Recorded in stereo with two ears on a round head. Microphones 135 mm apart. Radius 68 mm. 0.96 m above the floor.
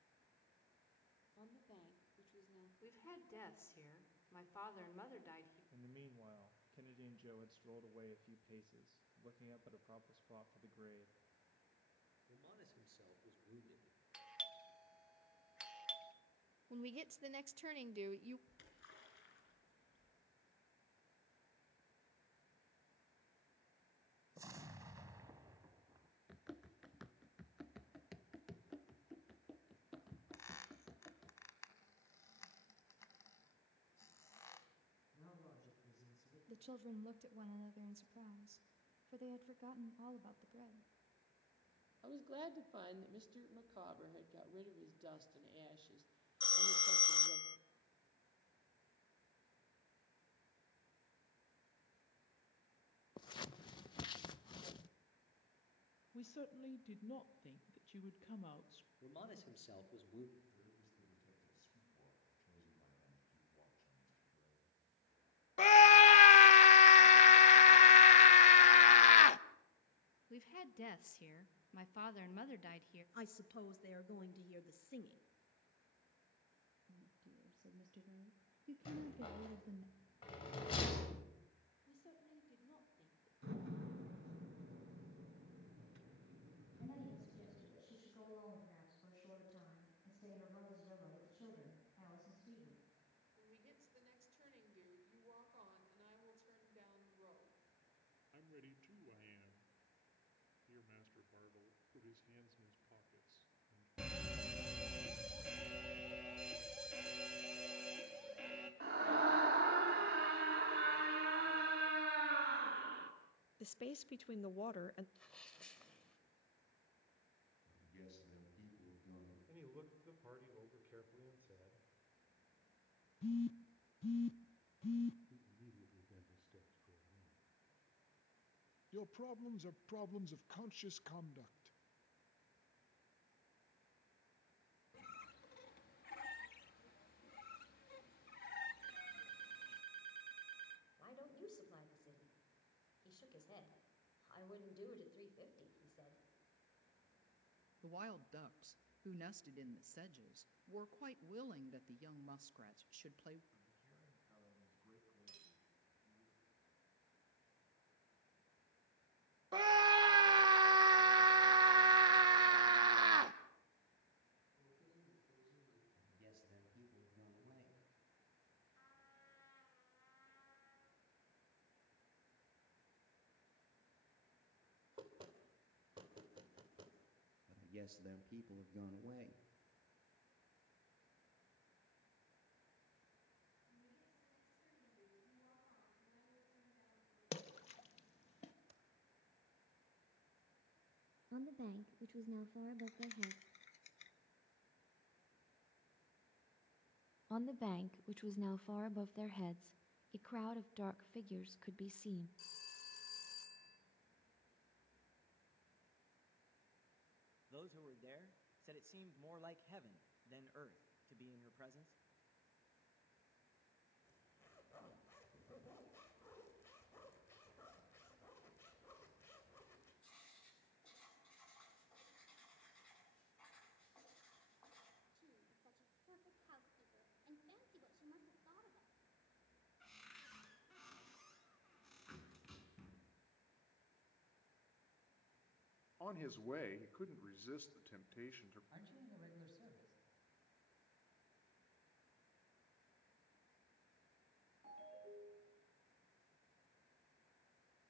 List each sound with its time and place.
1.4 s a woman speaking: 35° left (ahead or behind), 2.5 m
2.8 s a woman speaking: 20° left (ahead or behind), 3.5 m
5.7 s a man speaking: 30° right (ahead or behind), 1.2 m
12.3 s a man speaking: 70° right (ahead or behind), 4 m
14.1 s a doorbell: 5° right (ahead or behind), 1.4 m
16.7 s a woman speaking: 45° right (ahead or behind), 0.6 m
18.5 s a splash: 85° left, 5 m
24.4 s an explosion: 20° right (ahead or behind), 1.1 m
26.3 s running footsteps: centre (ahead or behind), 0.9 m
30.3 s a squeak: 20° left (ahead or behind), 1.6 m
35.1 s a man speaking: 25° left (ahead or behind), 9.5 m
36.5 s a woman speaking: 45° right (ahead or behind), 1.8 m
42.0 s a woman speaking: 30° right (ahead or behind), 2 m
46.4 s a phone ringing: 30° left (ahead or behind), 0.7 m
53.2 s scissors: 30° left (ahead or behind), 0.6 m
56.1 s a woman speaking: 50° left (ahead or behind), 1.5 m
59.0 s a man speaking: 45° left (ahead or behind), 3 m
60.4 s a man speaking: 55° left (ahead or behind), 6 m
65.6 s a scream: 50° left (ahead or behind), 0.8 m
70.3 s a woman speaking: 60° left (ahead or behind), 1.2 m
73.1 s a woman speaking: 70° left (ahead or behind), 1.3 m
76.9 s a woman speaking: 60° right (ahead or behind), 1.6 m
78.8 s a rattle: 35° left (ahead or behind), 6.5 m
81.9 s a woman speaking: 35° left (ahead or behind), 3.5 m
83.4 s a door slam: 90° right, 6 m
86.8 s a woman speaking: 30° left (ahead or behind), 10 m
93.4 s a woman speaking: 45° right (ahead or behind), 4 m
98.3 s a man speaking: 60° right (ahead or behind), 2 m
104.0 s a fire alarm: 5° right (ahead or behind), 3 m
108.8 s a scream: 75° right (ahead or behind), 2.5 m
113.6 s a woman speaking: 40° left (ahead or behind), 0.5 m
115.2 s a sneeze: 5° left (ahead or behind), 3.5 m
117.7 s a man speaking: 80° left, 8 m
119.5 s a man speaking: 15° right (ahead or behind), 3.5 m
123.2 s a phone buzzing: 40° left (ahead or behind), 0.5 m
125.3 s a man speaking: 5° right (ahead or behind), 2 m
128.9 s a man speaking: 55° left (ahead or behind), 0.5 m
134.9 s a squeak: 65° left (ahead or behind), 0.9 m
138.8 s a phone ringing: 35° right (ahead or behind), 1.7 m
141.0 s a woman speaking: 30° left (ahead or behind), 4.5 m
147.8 s a woman speaking: 60° right (ahead or behind), 0.8 m
153.5 s a man speaking: 15° right (ahead or behind), 7.5 m
155.3 s cutlery clinking: 65° right (ahead or behind), 2.5 m
159.5 s a scream: 30° right (ahead or behind), 0.8 m
164.6 s keys jangling: 30° left (ahead or behind), 9 m
166.0 s a man speaking: 65° right (ahead or behind), 6 m
168.8 s a trumpet: 20° left (ahead or behind), 6.5 m
175.0 s knocking: 35° right (ahead or behind), 3 m
177.5 s a man speaking: 70° right (ahead or behind), 1.4 m
183.7 s a woman speaking: 70° left (ahead or behind), 9 m
187.3 s a splash: 45° left (ahead or behind), 1.5 m
188.7 s typing on a keyboard: 45° right (ahead or behind), 1.9 m
191.3 s a woman speaking: 70° right (ahead or behind), 0.7 m
192.8 s a rattle: 45° left (ahead or behind), 1.0 m
197.3 s a woman speaking: 10° left (ahead or behind), 0.6 m
202.4 s a phone ringing: 80° left, 2.5 m
207.5 s a man speaking: 15° right (ahead or behind), 1.0 m
214.1 s a zipper: 15° left (ahead or behind), 3.5 m
220.0 s writing: 5° left (ahead or behind), 9 m
225.2 s a woman speaking: 35° right (ahead or behind), 2.5 m
229.8 s a cupboard door: centre (ahead or behind), 4.5 m
236.0 s a man speaking: 15° left (ahead or behind), 1.6 m
238.7 s a man speaking: 30° right (ahead or behind), 6 m
244.6 s a ringtone: 40° right (ahead or behind), 7 m